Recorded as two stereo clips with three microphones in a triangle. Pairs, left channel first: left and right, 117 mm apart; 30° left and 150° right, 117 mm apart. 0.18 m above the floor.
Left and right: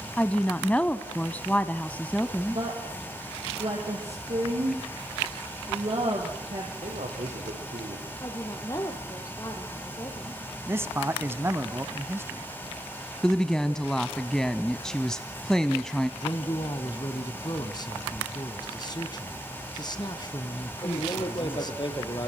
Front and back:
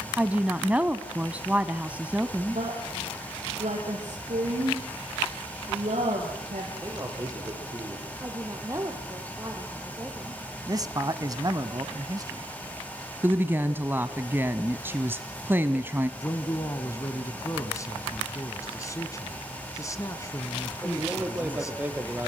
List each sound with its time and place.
0.2 s a woman speaking: 150° left, 1.0 m
2.5 s a woman speaking: 125° right, 6.5 m
6.8 s a man speaking: 90° right, 7 m
8.2 s a woman speaking: 150° left, 5 m
10.7 s a man speaking: 140° right, 1.2 m
13.2 s a woman speaking: 170° left, 1.0 m
16.2 s a man speaking: 75° left, 1.7 m
20.8 s a man speaking: 135° left, 5.5 m